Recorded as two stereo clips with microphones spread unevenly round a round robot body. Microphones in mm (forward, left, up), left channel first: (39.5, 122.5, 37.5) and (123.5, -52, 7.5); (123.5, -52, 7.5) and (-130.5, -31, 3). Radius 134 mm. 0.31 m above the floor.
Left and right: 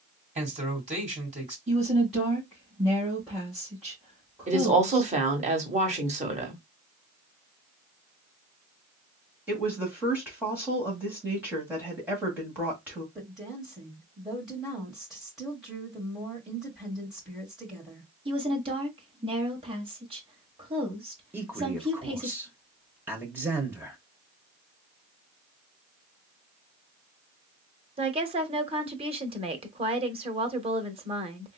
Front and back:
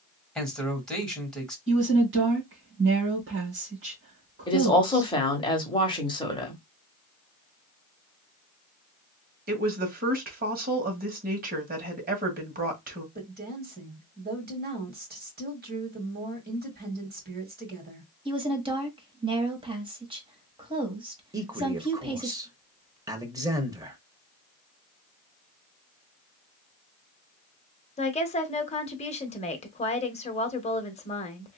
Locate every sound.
0.3 s a man speaking: 90° right, 2 m
1.7 s a woman speaking: 150° right, 2 m
4.5 s a woman speaking: 70° right, 1.4 m
9.5 s a woman speaking: 140° right, 1.6 m
13.2 s a woman speaking: 145° right, 2 m
18.2 s a woman speaking: 120° right, 1.8 m
21.3 s a man speaking: 120° right, 1.1 m
28.0 s a woman speaking: 55° right, 1.1 m